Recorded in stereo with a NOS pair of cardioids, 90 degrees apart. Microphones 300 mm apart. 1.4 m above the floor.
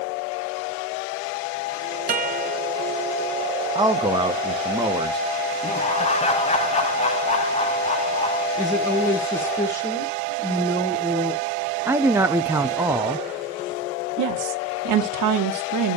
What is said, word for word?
I'll go out with the mowers. Is it only suspicion? You know, or... I do not recount all. Yes, and tying string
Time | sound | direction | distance
2.1 | a guitar | 30° right | 0.6 m
3.8 | a man speaking | 15° right | 1.3 m
5.6 | laughter | 20° left | 1.4 m
8.6 | a woman speaking | 10° left | 1.6 m
11.9 | a man speaking | 10° right | 0.6 m
14.2 | a woman speaking | 70° right | 1.4 m